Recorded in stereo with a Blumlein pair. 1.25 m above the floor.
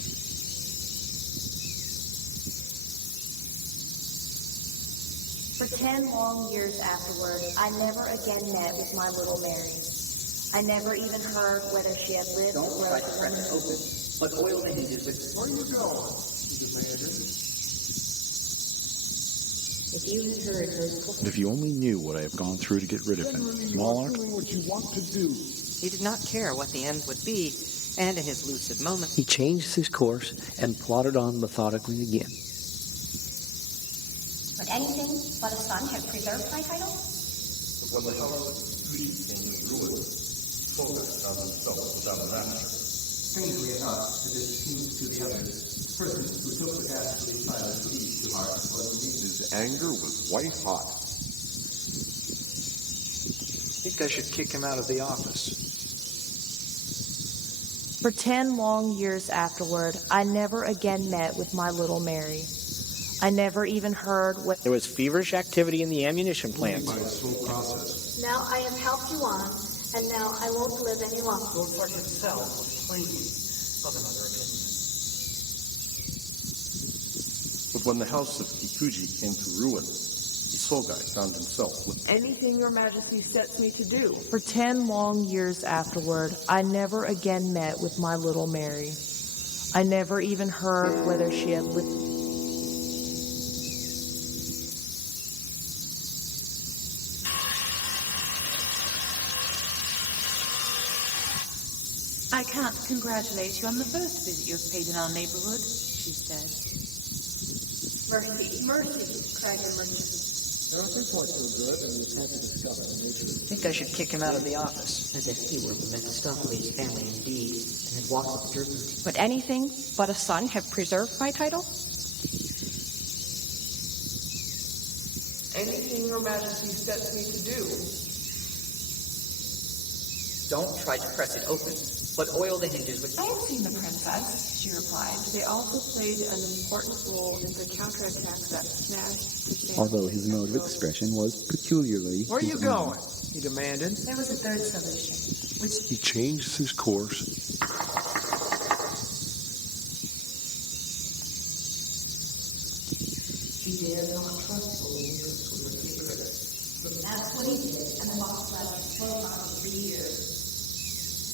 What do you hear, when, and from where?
5.6 s a woman speaking: 65° right, 2 m
12.5 s a man speaking: 50° right, 3.5 m
15.3 s a man speaking: 65° left, 3 m
19.9 s a woman speaking: 20° right, 5.5 m
21.2 s a man speaking: 30° right, 0.5 m
23.2 s a man speaking: 45° left, 1.6 m
25.8 s a man speaking: straight ahead, 1.3 m
29.2 s a man speaking: 30° left, 0.6 m
34.6 s a woman speaking: 10° right, 7.5 m
37.8 s a man speaking: 60° right, 6 m
43.3 s a man speaking: 35° left, 10 m
49.2 s a man speaking: 40° right, 1.5 m
53.8 s a man speaking: 5° right, 2.5 m
58.0 s a woman speaking: 25° right, 0.8 m
64.7 s a man speaking: 10° left, 0.5 m
66.5 s a man speaking: 10° right, 8.5 m
68.2 s a woman speaking: 25° left, 5.5 m
71.5 s a man speaking: 50° left, 6.5 m
77.7 s a man speaking: 35° right, 1.5 m
82.0 s a woman speaking: 70° left, 0.7 m
84.3 s a woman speaking: 20° left, 0.9 m
90.8 s a guitar: 35° left, 9.5 m
97.2 s sawing: 50° left, 2.5 m
102.3 s a woman speaking: 25° right, 2.5 m
108.1 s a woman speaking: 65° right, 4 m
110.7 s a man speaking: 65° right, 2.5 m
113.5 s a man speaking: 5° left, 2.5 m
115.1 s a man speaking: 30° right, 4.5 m
119.0 s a woman speaking: 20° right, 1.0 m
125.5 s a woman speaking: 20° right, 6 m
130.5 s a man speaking: 15° right, 4 m
133.2 s a woman speaking: 40° left, 6.5 m
135.3 s a woman speaking: 55° right, 3 m
139.8 s a man speaking: 15° right, 0.8 m
142.3 s a man speaking: 15° left, 1.7 m
144.1 s a woman speaking: straight ahead, 7 m
145.9 s a man speaking: straight ahead, 0.7 m
147.6 s knocking: 20° right, 7 m
153.6 s a woman speaking: 50° left, 9.5 m
157.0 s a woman speaking: 45° right, 10 m